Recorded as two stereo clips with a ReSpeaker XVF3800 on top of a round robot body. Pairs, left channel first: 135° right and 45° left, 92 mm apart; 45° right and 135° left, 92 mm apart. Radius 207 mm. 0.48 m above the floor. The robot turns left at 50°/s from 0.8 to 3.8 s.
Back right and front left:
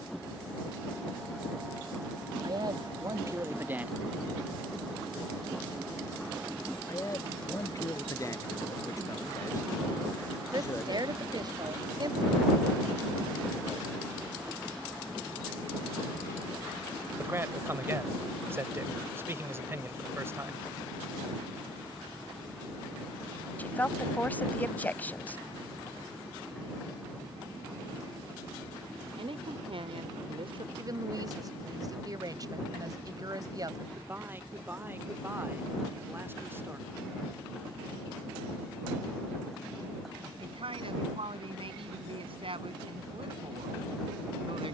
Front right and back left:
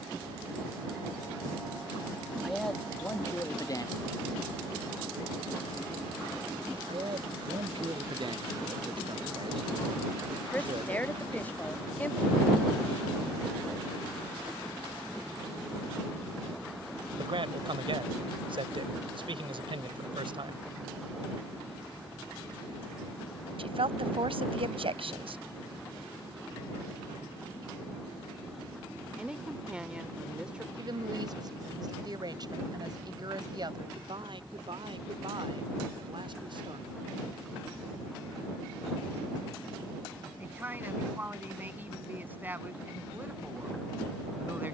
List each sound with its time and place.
2.4 s a man speaking: 50° left; by 3.9 s 20° right
6.9 s a man speaking: 170° left
10.5 s a woman speaking: 25° left
17.2 s a man speaking: 110° left
23.6 s a woman speaking: 150° left
29.2 s a woman speaking: 55° left
30.8 s a woman speaking: 95° left
34.0 s a man speaking: 110° left
40.4 s a man speaking: 65° left